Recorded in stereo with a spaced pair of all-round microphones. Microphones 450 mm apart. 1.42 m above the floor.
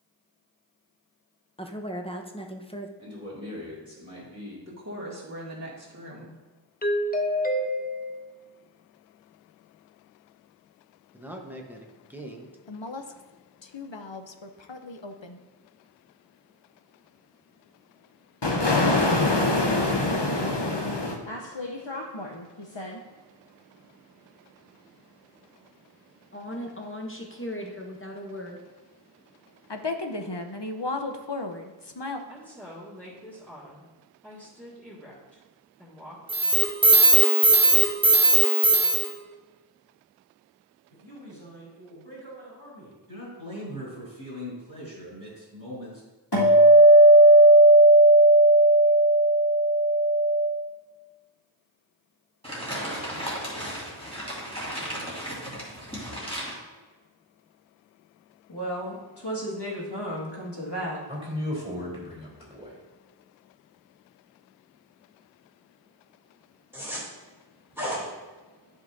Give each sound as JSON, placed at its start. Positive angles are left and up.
{"t": 1.6, "sound": "a woman speaking", "side_deg": 15, "distance_m": 0.8}
{"t": 3.0, "sound": "a man speaking", "side_deg": -10, "distance_m": 2.5}
{"t": 4.7, "sound": "a woman speaking", "side_deg": -35, "distance_m": 2.0}
{"t": 6.8, "sound": "a doorbell", "side_deg": 20, "distance_m": 0.5}
{"t": 11.1, "sound": "a man speaking", "side_deg": -5, "distance_m": 0.9}
{"t": 12.7, "sound": "a woman speaking", "side_deg": 75, "distance_m": 0.7}
{"t": 18.4, "sound": "an explosion", "side_deg": 65, "distance_m": 0.9}
{"t": 21.3, "sound": "a woman speaking", "side_deg": 75, "distance_m": 0.8}
{"t": 26.3, "sound": "a woman speaking", "side_deg": 30, "distance_m": 0.8}
{"t": 29.7, "sound": "a woman speaking", "side_deg": 65, "distance_m": 0.8}
{"t": 32.3, "sound": "a woman speaking", "side_deg": 5, "distance_m": 1.8}
{"t": 36.3, "sound": "an alarm", "side_deg": -10, "distance_m": 1.2}
{"t": 40.9, "sound": "a man speaking", "side_deg": 85, "distance_m": 3.5}
{"t": 43.1, "sound": "a man speaking", "side_deg": 35, "distance_m": 3.5}
{"t": 46.3, "sound": "a guitar", "side_deg": 60, "distance_m": 3.0}
{"t": 52.4, "sound": "crumpling", "side_deg": 10, "distance_m": 2.5}
{"t": 58.5, "sound": "a woman speaking", "side_deg": 60, "distance_m": 1.9}
{"t": 61.1, "sound": "a man speaking", "side_deg": -10, "distance_m": 3.0}
{"t": 66.7, "sound": "a zipper", "side_deg": -5, "distance_m": 2.5}